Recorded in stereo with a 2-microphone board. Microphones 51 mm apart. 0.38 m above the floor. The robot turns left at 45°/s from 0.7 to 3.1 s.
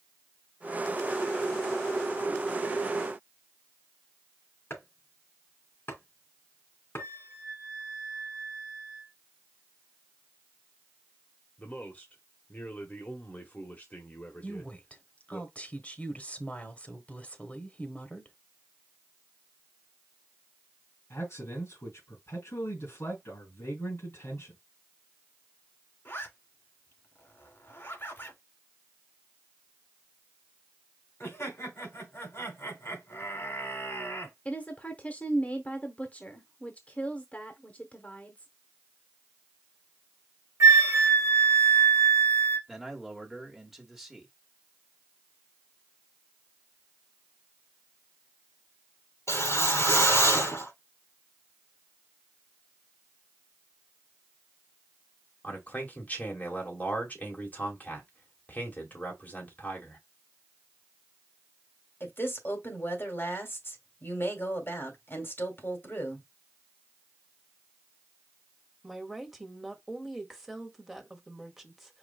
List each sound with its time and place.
4.7 s chopping: 50° left (ahead or behind), 3 m
7.0 s a flute: 60° left (ahead or behind), 3 m
11.6 s a man speaking: 35° left (ahead or behind), 1.0 m
14.4 s a woman speaking: 30° left (ahead or behind), 1.1 m
21.1 s a man speaking: 65° left (ahead or behind), 3 m
26.1 s a zipper: 50° left (ahead or behind), 1.9 m
31.2 s laughter: 55° left (ahead or behind), 2.5 m
34.5 s a woman speaking: 30° left (ahead or behind), 0.8 m
40.6 s a flute: 80° right, 1.1 m
42.7 s a man speaking: 5° right (ahead or behind), 1.4 m
49.3 s a whoosh: 65° left (ahead or behind), 3.5 m
55.4 s a man speaking: 35° left (ahead or behind), 2 m
62.0 s a woman speaking: 50° left (ahead or behind), 1.9 m
68.8 s a woman speaking: 5° right (ahead or behind), 1.2 m